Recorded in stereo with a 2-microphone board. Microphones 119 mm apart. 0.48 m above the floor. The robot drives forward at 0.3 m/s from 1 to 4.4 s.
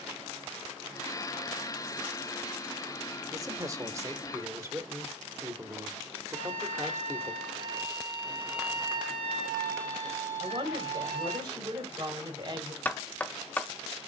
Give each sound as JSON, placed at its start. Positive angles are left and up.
{"t": 3.3, "sound": "a man speaking", "side_deg": -30, "distance_m": 1.0}
{"t": 6.3, "sound": "a flute", "side_deg": -45, "distance_m": 2.5}
{"t": 10.4, "sound": "a woman speaking", "side_deg": -40, "distance_m": 3.0}
{"t": 12.8, "sound": "knocking", "side_deg": 15, "distance_m": 1.0}